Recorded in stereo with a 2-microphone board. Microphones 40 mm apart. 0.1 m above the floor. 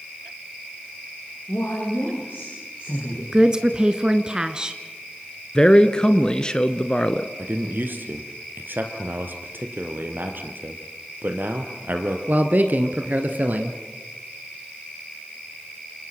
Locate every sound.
1.5 s a woman speaking: 55° left (ahead or behind), 7.5 m
3.3 s a woman speaking: 20° right (ahead or behind), 1.2 m
5.5 s a man speaking: 20° left (ahead or behind), 1.3 m
7.4 s a man speaking: 55° right (ahead or behind), 2.5 m
12.3 s a man speaking: 45° right (ahead or behind), 1.7 m